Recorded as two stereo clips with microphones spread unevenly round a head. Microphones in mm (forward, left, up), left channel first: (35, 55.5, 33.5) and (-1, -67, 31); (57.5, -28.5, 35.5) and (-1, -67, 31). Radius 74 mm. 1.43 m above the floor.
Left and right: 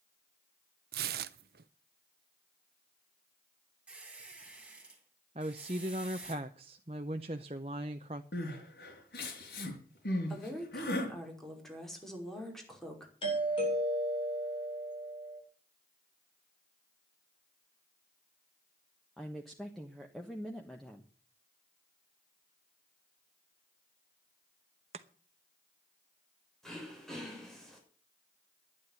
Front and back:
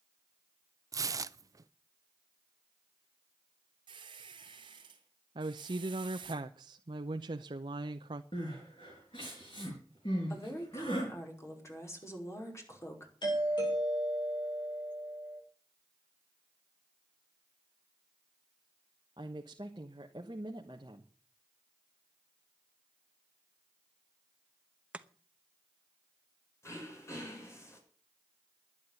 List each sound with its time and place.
0.9 s tearing paper: 105° right, 0.6 m
3.9 s a squeak: 170° left, 2.5 m
5.3 s a woman speaking: 155° right, 0.6 m
8.3 s crying: 80° left, 4.5 m
10.3 s a woman speaking: 15° right, 5 m
13.2 s a doorbell: 25° left, 8.5 m
19.2 s a woman speaking: 160° left, 1.1 m
24.9 s chopping: 70° right, 0.9 m
26.6 s throat clearing: 15° right, 7 m